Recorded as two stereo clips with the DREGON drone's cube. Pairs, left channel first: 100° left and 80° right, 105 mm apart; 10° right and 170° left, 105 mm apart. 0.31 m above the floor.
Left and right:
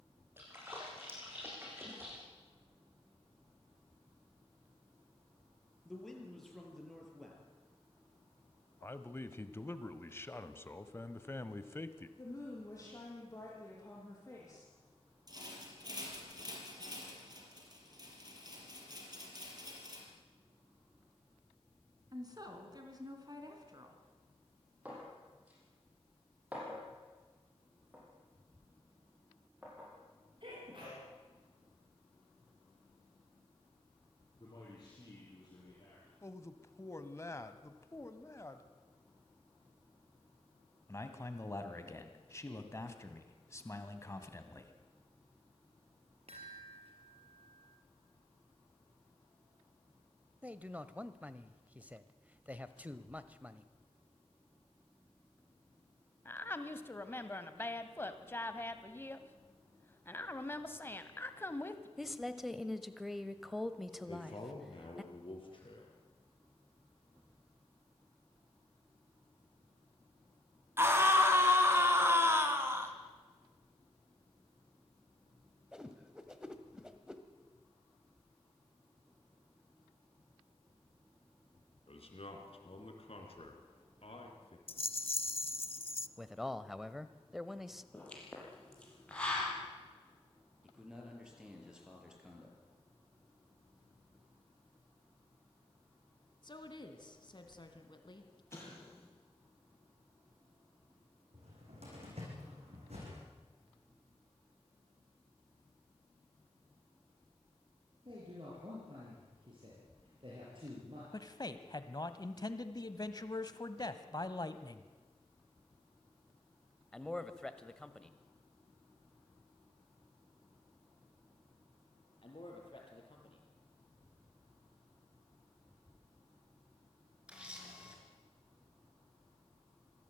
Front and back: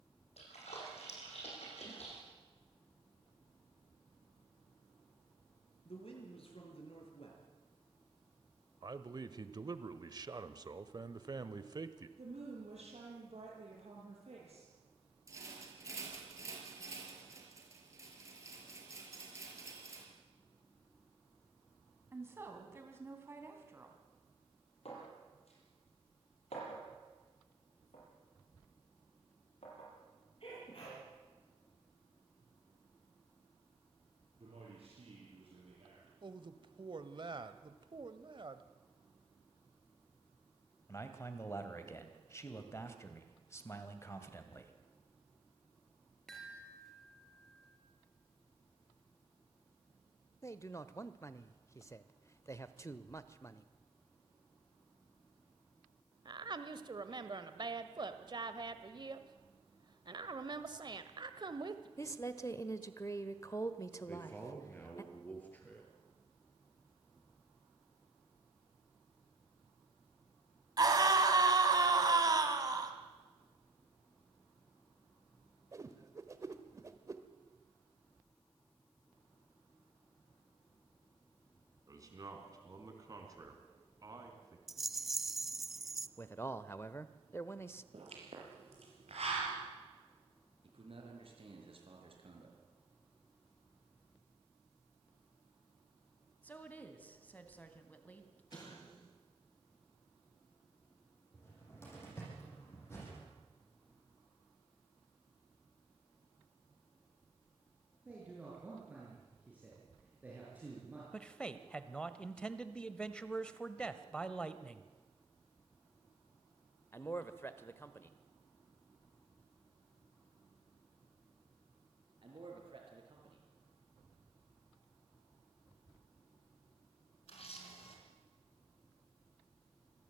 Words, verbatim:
The wind was from the northwest. I believe he deliberately shot himself and the family faked it. The moon was shining brightly upon her face. And so, there was no fight after all. The mighty steed was in the act. Oh, the poor lad, the poor lad. When I climbed the ladder again, she looked after me, smiling confidently. They do not want money, he said. They have too much money. I'm used to remembering a bad foot, which I've had for years. And I remember saying, I come with you. This letter, in a degree, recalled me to they life. They followed down the wolf trail. As not, on the contrary, I think. With it all, however, there went a... He could not understand his father's conduct. So it is, said Sergeant Whitley. They do not want money, he said. They have too much. But fate had not intended the adventurers for death by lightning. And more of a threat to the company. And more of a threat to the company.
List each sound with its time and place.
0.4 s a splash: 10° right, 7 m
5.8 s a man speaking: 15° left, 5.5 m
8.8 s a man speaking: 155° left, 1.2 m
12.2 s a woman speaking: 160° left, 9.5 m
15.3 s a rattle: 130° right, 5 m
22.1 s a woman speaking: 125° right, 3.5 m
24.9 s a clink: 5° right, 6.5 m
30.4 s a sneeze: 40° right, 8 m
34.4 s a man speaking: 150° left, 7 m
36.2 s a man speaking: 155° left, 1.4 m
40.9 s a man speaking: 45° left, 2.5 m
46.3 s a chime: 95° right, 4 m
50.4 s a man speaking: 20° right, 0.9 m
56.2 s a woman speaking: 160° left, 1.5 m
62.0 s a woman speaking: 5° left, 1.2 m
64.0 s a man speaking: 65° left, 5.5 m
70.8 s a scream: 140° right, 3 m
75.7 s a whoosh: 155° right, 1.5 m
81.9 s a man speaking: 115° left, 4 m
84.7 s a rattle: 80° left, 0.6 m
86.2 s a man speaking: 5° left, 0.9 m
87.9 s a pop: straight behind, 5.5 m
90.6 s a man speaking: 160° right, 5 m
96.4 s a woman speaking: 65° left, 2.5 m
98.5 s an explosion: 35° left, 7 m
101.3 s a cupboard door: 75° right, 9.5 m
108.0 s a man speaking: 115° right, 5.5 m
111.1 s a man speaking: 70° left, 1.3 m
116.9 s a man speaking: 25° left, 1.3 m
122.2 s a man speaking: 135° left, 5.5 m
127.3 s a camera shutter: straight ahead, 4.5 m